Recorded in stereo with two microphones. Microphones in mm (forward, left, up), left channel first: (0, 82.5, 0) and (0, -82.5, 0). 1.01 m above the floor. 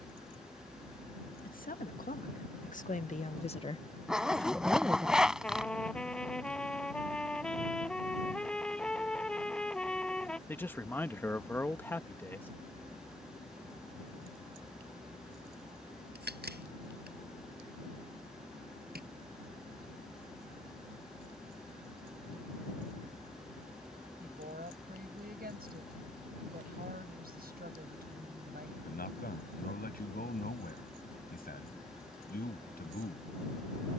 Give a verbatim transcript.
"It's seven o'clock!" exclaimed the young visitor. "How early then?" They just reminded her of her old happy days. He bore up bravely against it, but hard was the struggle between life and... "I'm not gonna, no let you go nowhere," he said. "You, Taboo,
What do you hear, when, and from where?
1.4 s a woman speaking: 60° left (ahead or behind); by 5.1 s 20° right (ahead or behind)
4.1 s a zipper: 5° right (ahead or behind)
5.4 s a trumpet: 5° left (ahead or behind)
10.5 s a man speaking: 10° left (ahead or behind)
16.1 s a crack: 75° right (ahead or behind)
18.9 s tapping: 70° right (ahead or behind)
24.2 s a woman speaking: 65° right (ahead or behind)
28.9 s a man speaking: 65° left (ahead or behind)